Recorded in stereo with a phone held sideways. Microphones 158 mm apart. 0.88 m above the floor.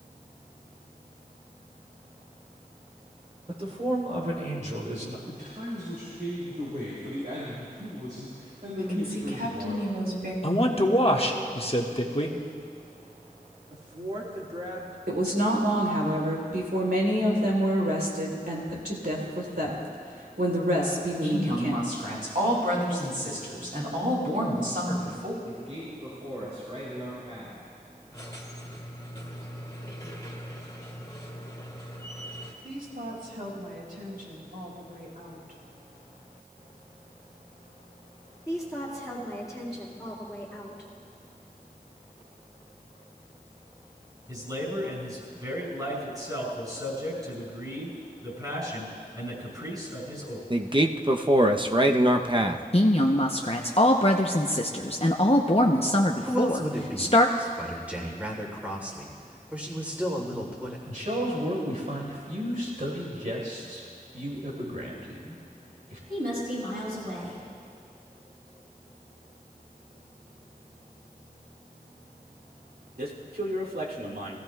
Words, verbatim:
But the form of an angel is not. The times which paved the way for the advent of feudalism. We can see Captain Nemo's bearing. I want to wash, he said thickly. Athwart the draft. It was not long, however, before many of them were arrested and put to death for theft, when the rest began young muskrats, all brothers and sisters, and all born when summer before. The gate before us, right in our path. These thoughts held my attention all the way out. These thoughts held my attention all the way out. His labor and his very life itself was subject to the greed, the passion, and the caprice of his oath. They gaped before us, right in our path. Keen young muskrats, all brothers and sisters, and all born the summer before. Who else would it be? Start, sputtered Jenny rather crossly, for she was still a little put out. In Shell's world we find few studied guests you ever granted. He must be miles away. This peculiar reflection of mine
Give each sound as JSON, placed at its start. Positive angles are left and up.
{"t": 3.5, "sound": "a man speaking", "side_deg": -40, "distance_m": 3.5}
{"t": 5.3, "sound": "a man speaking", "side_deg": -55, "distance_m": 4.0}
{"t": 8.8, "sound": "a woman speaking", "side_deg": -75, "distance_m": 4.0}
{"t": 10.4, "sound": "a man speaking", "side_deg": 40, "distance_m": 1.2}
{"t": 13.7, "sound": "a woman speaking", "side_deg": -35, "distance_m": 1.6}
{"t": 15.1, "sound": "a woman speaking", "side_deg": -80, "distance_m": 3.0}
{"t": 21.2, "sound": "a woman speaking", "side_deg": -60, "distance_m": 5.5}
{"t": 25.4, "sound": "a man speaking", "side_deg": -45, "distance_m": 3.5}
{"t": 28.1, "sound": "a squeak", "side_deg": 20, "distance_m": 2.0}
{"t": 32.6, "sound": "a woman speaking", "side_deg": -70, "distance_m": 5.5}
{"t": 38.5, "sound": "a woman speaking", "side_deg": 0, "distance_m": 2.5}
{"t": 44.3, "sound": "a man speaking", "side_deg": -25, "distance_m": 5.5}
{"t": 50.5, "sound": "a man speaking", "side_deg": -30, "distance_m": 0.6}
{"t": 52.7, "sound": "a woman speaking", "side_deg": 40, "distance_m": 0.7}
{"t": 56.3, "sound": "a man speaking", "side_deg": -10, "distance_m": 3.0}
{"t": 60.9, "sound": "a man speaking", "side_deg": -55, "distance_m": 2.0}
{"t": 66.1, "sound": "a woman speaking", "side_deg": -75, "distance_m": 6.0}
{"t": 73.0, "sound": "a man speaking", "side_deg": -75, "distance_m": 2.5}